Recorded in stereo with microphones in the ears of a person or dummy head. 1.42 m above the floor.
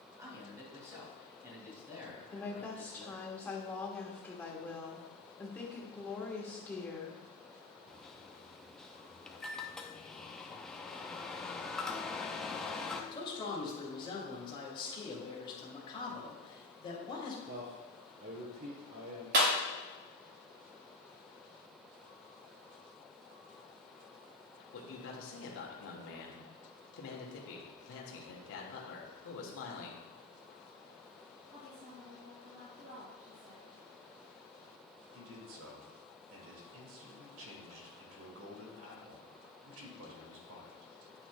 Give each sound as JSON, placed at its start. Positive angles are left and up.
{"t": 0.2, "sound": "a man speaking", "side_deg": -15, "distance_m": 2.5}
{"t": 2.3, "sound": "a woman speaking", "side_deg": 15, "distance_m": 1.2}
{"t": 7.9, "sound": "a microwave", "side_deg": 0, "distance_m": 0.6}
{"t": 13.1, "sound": "a man speaking", "side_deg": 25, "distance_m": 2.5}
{"t": 17.5, "sound": "a man speaking", "side_deg": -45, "distance_m": 0.9}
{"t": 19.3, "sound": "breaking glass", "side_deg": -55, "distance_m": 1.3}
{"t": 24.7, "sound": "a man speaking", "side_deg": 70, "distance_m": 1.7}
{"t": 31.5, "sound": "a woman speaking", "side_deg": -35, "distance_m": 1.8}
{"t": 35.1, "sound": "a man speaking", "side_deg": -80, "distance_m": 2.0}